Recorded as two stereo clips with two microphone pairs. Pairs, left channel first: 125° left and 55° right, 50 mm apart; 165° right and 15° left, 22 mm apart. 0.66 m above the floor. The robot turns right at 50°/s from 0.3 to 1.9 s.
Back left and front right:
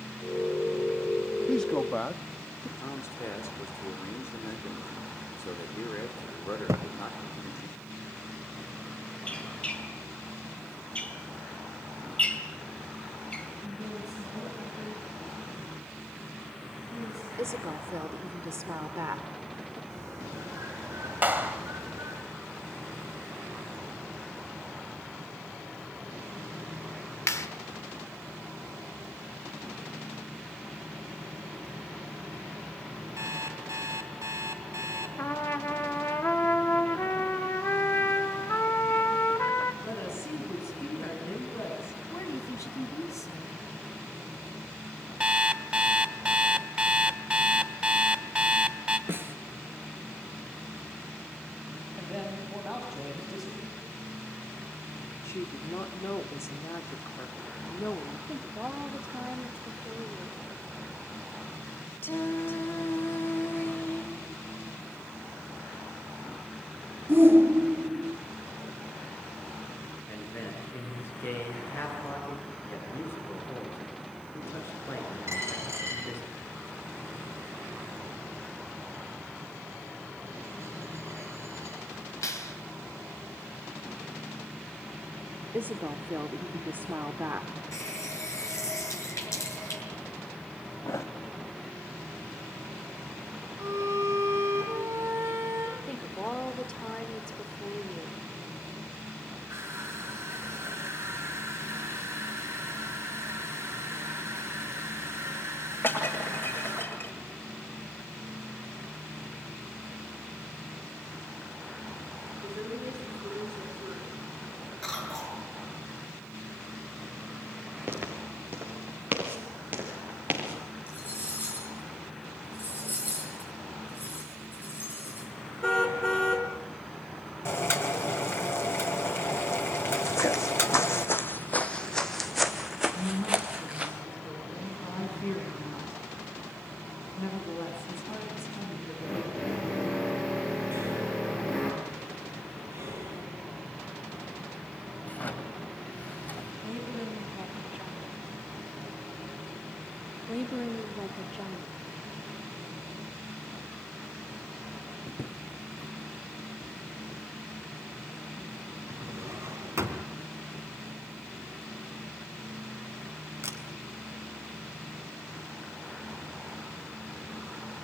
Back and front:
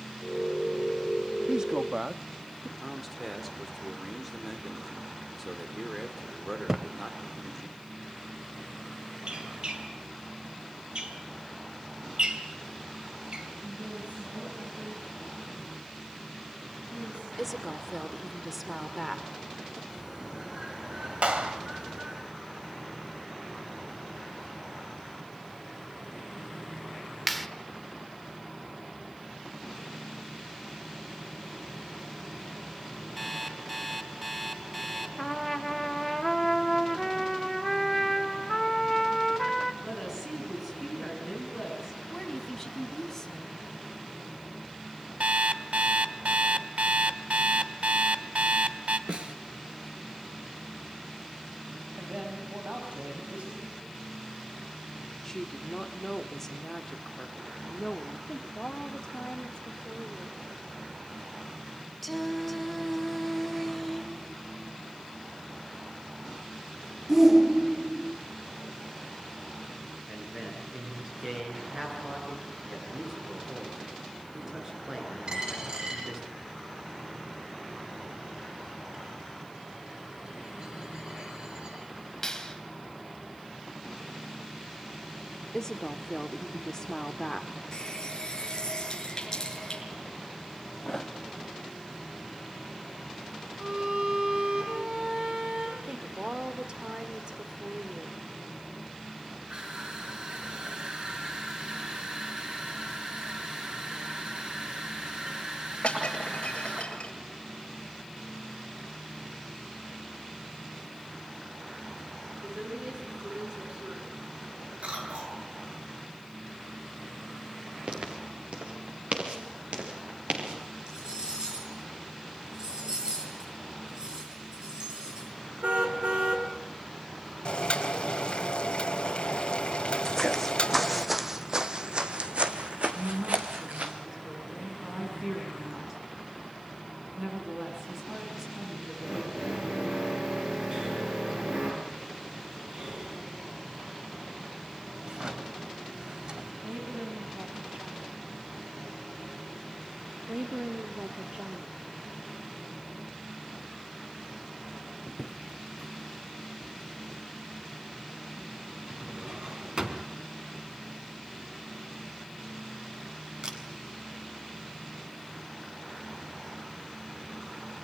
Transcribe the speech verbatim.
Please go back. The Crown's task was to arrange the mechanism so that hereafter the rudder would not confuse. Isabel failed even to smile back. She did not know it was a magic carpet. No, think of all the time it's before you. And then, in his gay, half-hearted, yet musical voice, he touched Clayton and kissed her. Isabel failed even to smile back. Think of all the time that's before you. Laboring like a giant.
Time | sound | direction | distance
1.5 | a man speaking | 55° left | 0.7 m
2.8 | a man speaking | 110° left | 1.9 m
6.7 | a thud | 55° right | 1.2 m
9.2 | a squeak | 60° left | 2.5 m
13.6 | a woman speaking | 25° left | 9 m
17.4 | a woman speaking | 70° right | 2.5 m
19.9 | a bird | 40° right | 9 m
21.2 | a clap | straight ahead | 3 m
27.3 | a clap | 110° left | 1.5 m
33.2 | an alarm clock | 70° right | 3 m
35.2 | a trumpet | 125° left | 1.6 m
39.8 | a woman speaking | 90° left | 7.5 m
42.1 | a woman speaking | 120° left | 4.5 m
45.2 | an alarm clock | 15° left | 1.5 m
49.1 | a snare drum | 15° right | 2.5 m
52.0 | a man speaking | 30° left | 4.5 m
55.2 | a woman speaking | 125° left | 1.6 m
58.3 | a woman speaking | 125° right | 1.5 m
62.0 | singing | 120° left | 0.9 m
67.1 | a shout | 60° right | 1.1 m
70.1 | a man speaking | 80° left | 9 m
75.3 | a dropped coin | 25° right | 8 m
82.2 | a clap | 125° left | 4 m
85.5 | a woman speaking | 95° right | 1.2 m
87.7 | a running tap | 135° left | 6 m
90.8 | a thud | 125° left | 1.3 m
93.6 | a violin | 25° right | 5.5 m
95.9 | a woman speaking | 55° left | 1.8 m
99.5 | crushing | 20° right | 7.5 m
105.8 | breaking glass | 165° left | 8 m
112.4 | a woman speaking | 15° right | 9 m
114.8 | a cough | 40° left | 10 m
117.9 | footsteps | 10° right | 4.5 m
120.9 | cutlery clinking | 75° left | 9 m
125.6 | a car horn | 50° left | 3.5 m
127.5 | boiling | 160° left | 4 m
130.1 | footsteps | 130° left | 1.9 m
132.9 | a woman speaking | 85° left | 8.5 m
139.0 | a drill | 40° left | 6.5 m
140.7 | breathing | 15° right | 7 m
145.0 | a drawer | 70° left | 2 m
146.6 | a woman speaking | 10° left | 3.5 m
150.3 | a woman speaking | 40° left | 1.3 m
155.1 | footsteps | 130° left | 0.9 m
158.9 | a drawer | 35° right | 3 m
163.4 | a camera shutter | 25° right | 4 m